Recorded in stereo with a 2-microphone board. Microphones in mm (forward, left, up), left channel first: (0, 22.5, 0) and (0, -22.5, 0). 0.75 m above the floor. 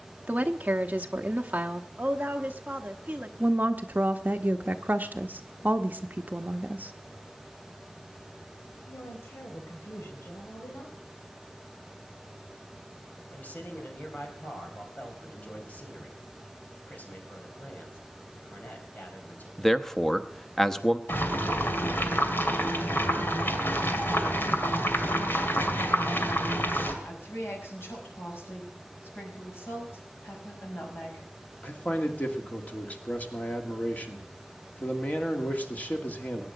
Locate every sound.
0.3 s a woman speaking: 35° right (ahead or behind), 1.0 m
2.0 s a woman speaking: 35° right (ahead or behind), 1.0 m
3.4 s a woman speaking: 40° right (ahead or behind), 0.7 m
8.9 s a woman speaking: 70° left (ahead or behind), 3 m
13.3 s a man speaking: 40° left (ahead or behind), 3.5 m
19.6 s a man speaking: 5° left (ahead or behind), 0.8 m
21.1 s boiling: 50° left (ahead or behind), 1.9 m
27.1 s a woman speaking: 65° left (ahead or behind), 5.5 m
31.6 s a man speaking: 35° left (ahead or behind), 2 m